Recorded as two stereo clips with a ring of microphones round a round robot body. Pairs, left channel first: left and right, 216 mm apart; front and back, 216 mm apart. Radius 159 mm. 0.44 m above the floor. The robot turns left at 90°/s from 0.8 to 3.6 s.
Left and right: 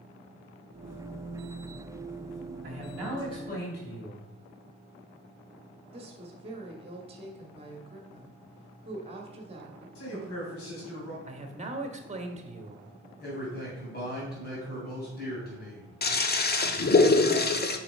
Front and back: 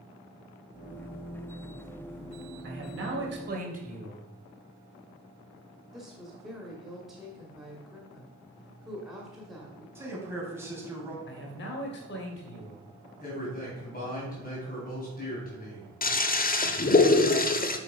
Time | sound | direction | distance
2.6 | a man speaking | 140° right | 2.5 m
5.9 | a woman speaking | 95° right | 1.3 m
9.9 | a man speaking | 100° left | 3.5 m
11.3 | a man speaking | 35° right | 1.8 m
13.2 | a man speaking | 45° left | 3 m
16.0 | a toilet flushing | 50° left | 0.9 m